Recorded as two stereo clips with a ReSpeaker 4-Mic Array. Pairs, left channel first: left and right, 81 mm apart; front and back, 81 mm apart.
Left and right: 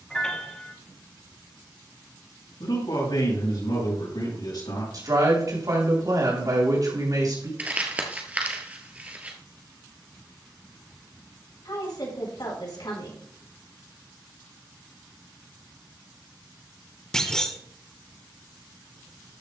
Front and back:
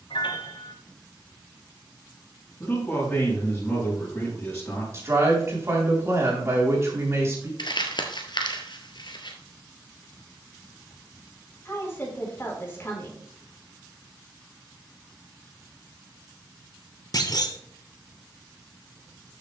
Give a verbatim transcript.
Little Gauvain and his mother were greatly astonished. Strive to find a plan by which we may speak. Hyacinth had felt this coming.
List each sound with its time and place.
0.1 s a piano: 10° left, 1.1 m
2.6 s a man speaking: 75° left, 6 m
4.9 s a man speaking: 125° right, 4 m
7.6 s crumpling: 15° right, 1.4 m
11.7 s a woman speaking: 60° left, 5 m
17.1 s a clunk: 10° left, 1.0 m